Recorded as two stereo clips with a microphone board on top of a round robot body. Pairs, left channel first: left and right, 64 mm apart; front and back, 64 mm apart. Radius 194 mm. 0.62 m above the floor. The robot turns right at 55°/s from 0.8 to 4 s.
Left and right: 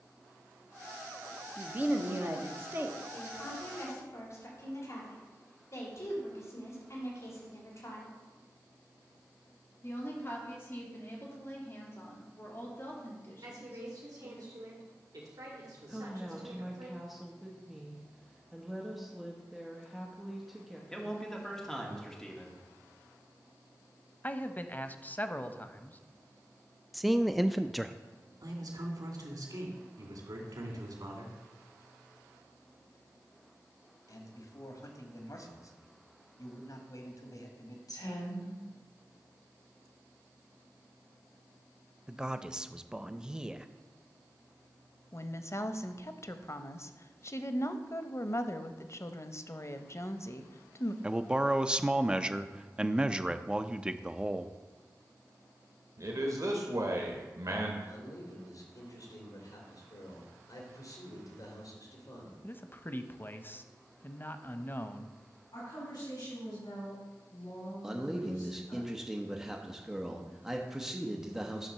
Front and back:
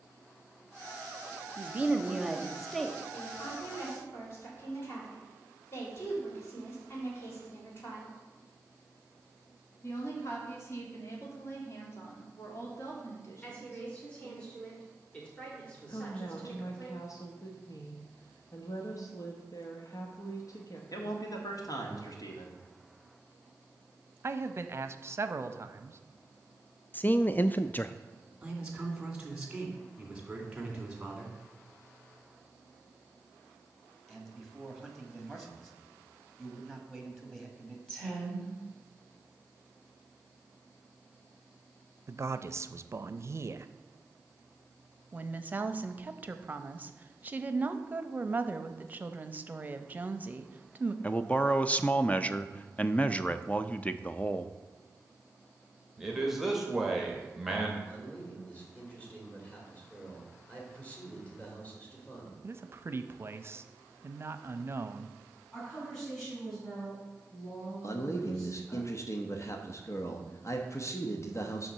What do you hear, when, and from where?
1.6 s a woman speaking: 145° right, 1.2 m; by 3.0 s 65° right, 1.2 m
3.1 s a woman speaking: straight ahead, 3.5 m; by 8.1 s 50° left, 3.5 m
9.8 s a woman speaking: 40° left, 2.5 m
13.4 s a woman speaking: 75° right, 2 m
15.9 s a woman speaking: 5° right, 1.2 m
20.9 s a man speaking: 5° left, 1.9 m
24.2 s a man speaking: 145° left, 0.8 m
26.9 s a man speaking: straight ahead, 0.5 m
28.4 s a man speaking: 105° right, 2.5 m
34.1 s a man speaking: 90° left, 1.8 m
37.9 s a woman speaking: 80° left, 3.5 m
42.1 s a man speaking: 165° right, 0.7 m
45.1 s a woman speaking: 120° left, 0.8 m
51.0 s a man speaking: 35° right, 0.7 m
56.0 s a man speaking: 95° right, 1.5 m
57.9 s a man speaking: 70° left, 2.5 m
62.4 s a man speaking: 140° left, 0.8 m
65.5 s a woman speaking: 80° left, 4.5 m
67.8 s a man speaking: 10° right, 1.1 m